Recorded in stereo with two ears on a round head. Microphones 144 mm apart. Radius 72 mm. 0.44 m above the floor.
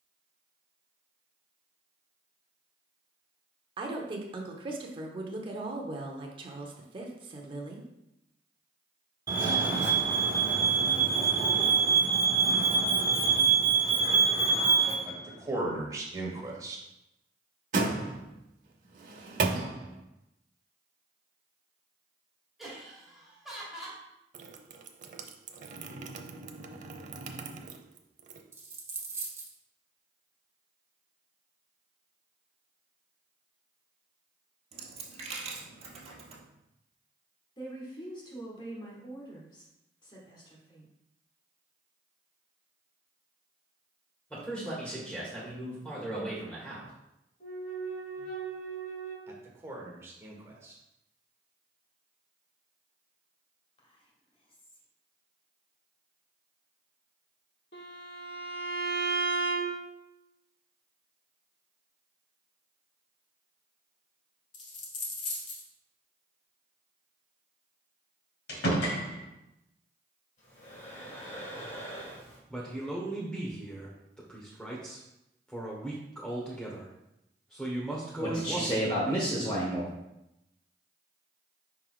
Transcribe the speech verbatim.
I don't think Uncle Christopher would look at all well like Charles the Fifth, said Lily. At the coroner's inquest. They refuse to obey my orders, said Esther Fane. But first let me suggest that we move farther away from the house. At the coroner's inquest. But he'll only be here, the priest writes, for a week altogether. So you must go. What did you say about Missus Langmore?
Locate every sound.
3.8 s a woman speaking: 30° right (ahead or behind), 0.8 m
9.3 s a fire alarm: 25° right (ahead or behind), 1.8 m
15.0 s a man speaking: 20° right (ahead or behind), 1.4 m
17.7 s a door slam: 50° right (ahead or behind), 1.2 m
22.6 s laughter: centre (ahead or behind), 1.9 m
24.3 s dripping: 50° right (ahead or behind), 0.7 m
28.5 s a dropped coin: 15° right (ahead or behind), 1.5 m
34.7 s a dropped coin: 40° right (ahead or behind), 1.5 m
37.6 s a woman speaking: 30° left (ahead or behind), 1.2 m
44.3 s a man speaking: 5° left (ahead or behind), 1.7 m
47.4 s a flute: 60° left (ahead or behind), 1.9 m
49.3 s a man speaking: 15° right (ahead or behind), 1.4 m
53.8 s whispering: 35° left (ahead or behind), 2.5 m
57.7 s a violin: 75° left (ahead or behind), 2.5 m
64.5 s a dropped coin: 50° left (ahead or behind), 2 m
68.5 s a door slam: 70° left (ahead or behind), 2.0 m
70.4 s breathing: 45° left (ahead or behind), 2.5 m
72.5 s a man speaking: 5° left (ahead or behind), 0.9 m
78.2 s a man speaking: 30° left (ahead or behind), 1.2 m